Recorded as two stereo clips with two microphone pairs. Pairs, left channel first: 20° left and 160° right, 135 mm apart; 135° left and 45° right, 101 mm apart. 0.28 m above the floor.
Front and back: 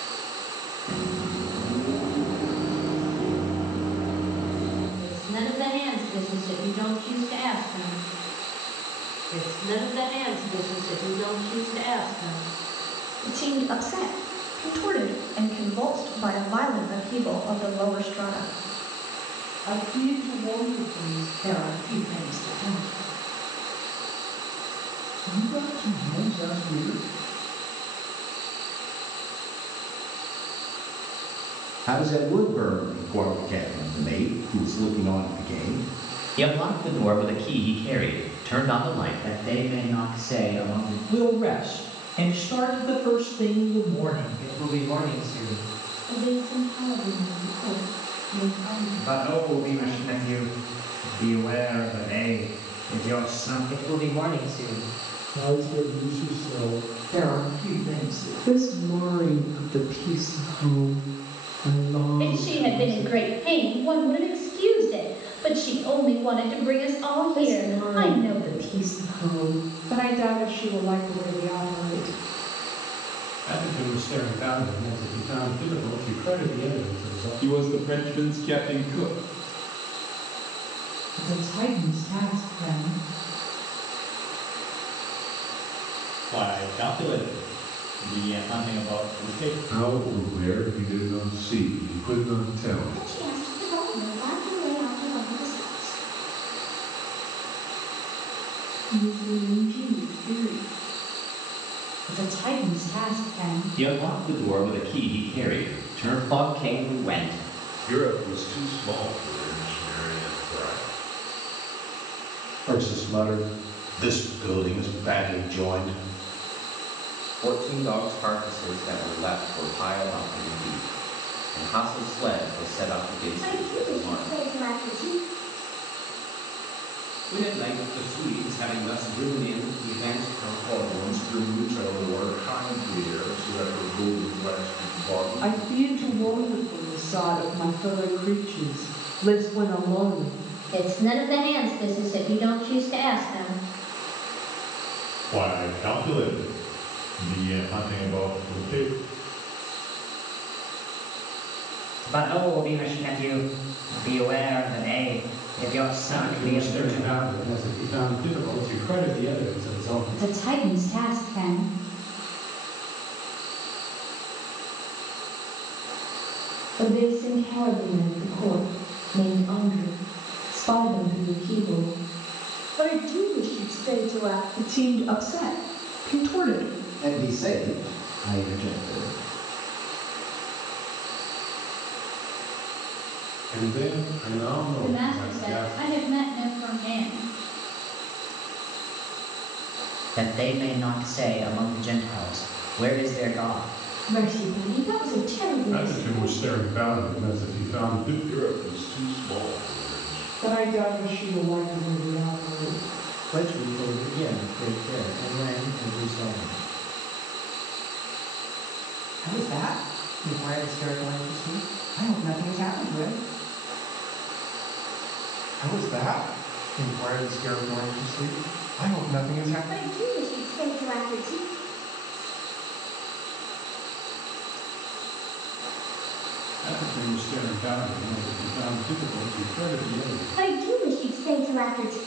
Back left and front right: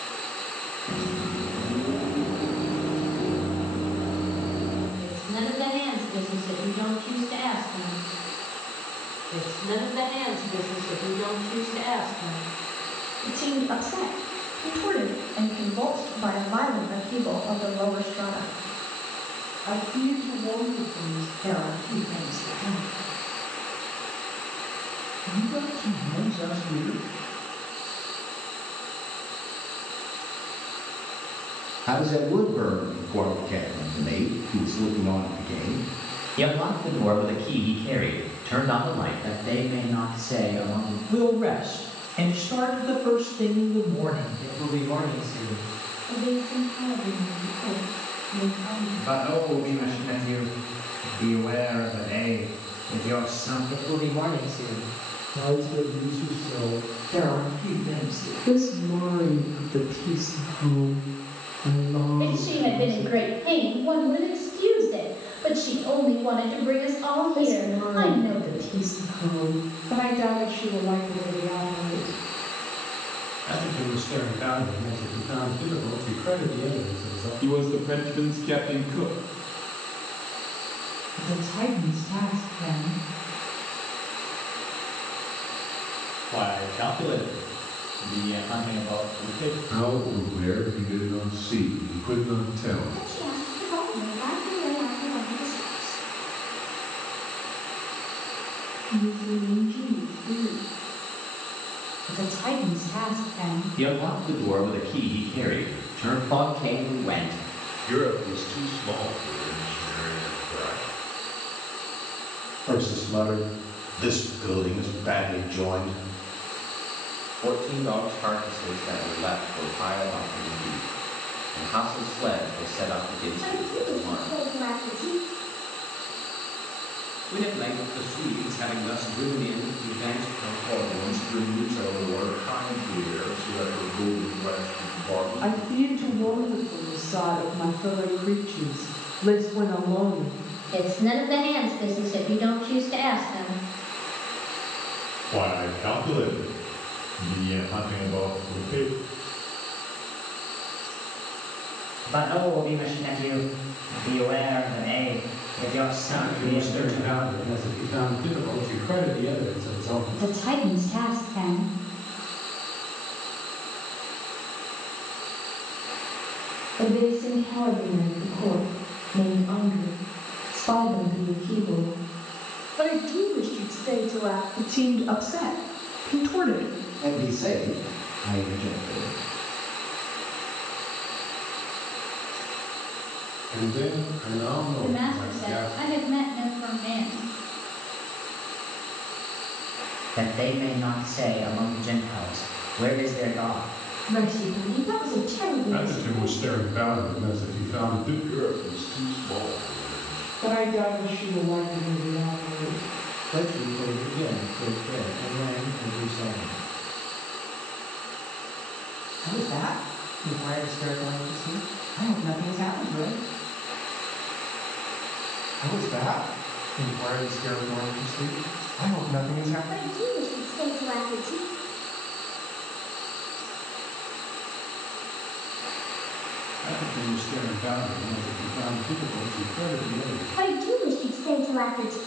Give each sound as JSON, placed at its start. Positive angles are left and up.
{"t": 0.9, "sound": "a microwave", "azimuth_deg": 135, "distance_m": 1.6}
{"t": 5.0, "sound": "a woman speaking", "azimuth_deg": 140, "distance_m": 2.0}
{"t": 9.3, "sound": "a woman speaking", "azimuth_deg": 50, "distance_m": 1.7}
{"t": 13.2, "sound": "a woman speaking", "azimuth_deg": -65, "distance_m": 0.9}
{"t": 19.6, "sound": "a woman speaking", "azimuth_deg": -160, "distance_m": 1.5}
{"t": 21.4, "sound": "a woman speaking", "azimuth_deg": 165, "distance_m": 1.7}
{"t": 25.3, "sound": "a man speaking", "azimuth_deg": -175, "distance_m": 1.6}
{"t": 31.9, "sound": "a man speaking", "azimuth_deg": -110, "distance_m": 1.2}
{"t": 36.4, "sound": "a man speaking", "azimuth_deg": -60, "distance_m": 1.0}
{"t": 39.2, "sound": "a man speaking", "azimuth_deg": 100, "distance_m": 1.2}
{"t": 41.1, "sound": "a man speaking", "azimuth_deg": 30, "distance_m": 1.2}
{"t": 44.4, "sound": "a man speaking", "azimuth_deg": 110, "distance_m": 1.5}
{"t": 46.1, "sound": "a woman speaking", "azimuth_deg": 165, "distance_m": 1.7}
{"t": 49.0, "sound": "a man speaking", "azimuth_deg": 70, "distance_m": 1.4}
{"t": 53.7, "sound": "a man speaking", "azimuth_deg": 110, "distance_m": 1.3}
{"t": 55.4, "sound": "a man speaking", "azimuth_deg": -170, "distance_m": 2.0}
{"t": 57.1, "sound": "a woman speaking", "azimuth_deg": 160, "distance_m": 2.0}
{"t": 58.5, "sound": "a woman speaking", "azimuth_deg": 95, "distance_m": 1.0}
{"t": 62.2, "sound": "a woman speaking", "azimuth_deg": -55, "distance_m": 1.0}
{"t": 67.3, "sound": "a woman speaking", "azimuth_deg": 140, "distance_m": 1.0}
{"t": 69.9, "sound": "a woman speaking", "azimuth_deg": 135, "distance_m": 0.9}
{"t": 73.5, "sound": "a man speaking", "azimuth_deg": 55, "distance_m": 1.5}
{"t": 77.4, "sound": "a man speaking", "azimuth_deg": 35, "distance_m": 1.4}
{"t": 81.2, "sound": "a woman speaking", "azimuth_deg": 180, "distance_m": 1.5}
{"t": 86.3, "sound": "a man speaking", "azimuth_deg": 175, "distance_m": 1.3}
{"t": 89.7, "sound": "a man speaking", "azimuth_deg": -120, "distance_m": 0.9}
{"t": 92.9, "sound": "a woman speaking", "azimuth_deg": -160, "distance_m": 1.9}
{"t": 98.9, "sound": "a woman speaking", "azimuth_deg": -5, "distance_m": 1.0}
{"t": 102.1, "sound": "a woman speaking", "azimuth_deg": -175, "distance_m": 1.0}
{"t": 103.8, "sound": "a man speaking", "azimuth_deg": 180, "distance_m": 2.5}
{"t": 106.3, "sound": "a man speaking", "azimuth_deg": 125, "distance_m": 1.2}
{"t": 107.9, "sound": "a man speaking", "azimuth_deg": -160, "distance_m": 1.3}
{"t": 112.7, "sound": "a man speaking", "azimuth_deg": 180, "distance_m": 1.6}
{"t": 117.4, "sound": "a man speaking", "azimuth_deg": 5, "distance_m": 0.9}
{"t": 123.4, "sound": "a woman speaking", "azimuth_deg": -85, "distance_m": 1.4}
{"t": 127.3, "sound": "a man speaking", "azimuth_deg": -130, "distance_m": 1.6}
{"t": 130.7, "sound": "a man speaking", "azimuth_deg": 150, "distance_m": 1.5}
{"t": 135.4, "sound": "a woman speaking", "azimuth_deg": 80, "distance_m": 1.2}
{"t": 140.7, "sound": "a woman speaking", "azimuth_deg": 15, "distance_m": 1.1}
{"t": 145.3, "sound": "a man speaking", "azimuth_deg": 150, "distance_m": 1.6}
{"t": 152.1, "sound": "a man speaking", "azimuth_deg": -45, "distance_m": 0.9}
{"t": 156.1, "sound": "a man speaking", "azimuth_deg": 165, "distance_m": 1.7}
{"t": 160.1, "sound": "a woman speaking", "azimuth_deg": -130, "distance_m": 1.4}
{"t": 166.8, "sound": "a woman speaking", "azimuth_deg": 165, "distance_m": 1.0}
{"t": 172.8, "sound": "a woman speaking", "azimuth_deg": -130, "distance_m": 1.0}
{"t": 174.6, "sound": "a woman speaking", "azimuth_deg": 40, "distance_m": 1.5}
{"t": 177.0, "sound": "a man speaking", "azimuth_deg": 55, "distance_m": 1.7}
{"t": 183.5, "sound": "a man speaking", "azimuth_deg": 20, "distance_m": 1.2}
{"t": 184.8, "sound": "a woman speaking", "azimuth_deg": -170, "distance_m": 1.6}
{"t": 190.2, "sound": "a man speaking", "azimuth_deg": -75, "distance_m": 1.0}
{"t": 194.1, "sound": "a woman speaking", "azimuth_deg": 65, "distance_m": 1.7}
{"t": 195.7, "sound": "a man speaking", "azimuth_deg": 50, "distance_m": 1.3}
{"t": 198.2, "sound": "a man speaking", "azimuth_deg": -160, "distance_m": 1.2}
{"t": 200.4, "sound": "a woman speaking", "azimuth_deg": 180, "distance_m": 1.3}
{"t": 203.3, "sound": "a man speaking", "azimuth_deg": -35, "distance_m": 1.1}
{"t": 209.2, "sound": "a man speaking", "azimuth_deg": 85, "distance_m": 1.9}
{"t": 215.6, "sound": "a man speaking", "azimuth_deg": 135, "distance_m": 1.0}
{"t": 219.7, "sound": "a woman speaking", "azimuth_deg": 80, "distance_m": 0.9}
{"t": 226.6, "sound": "a man speaking", "azimuth_deg": -175, "distance_m": 2.0}
{"t": 230.4, "sound": "a woman speaking", "azimuth_deg": -175, "distance_m": 1.8}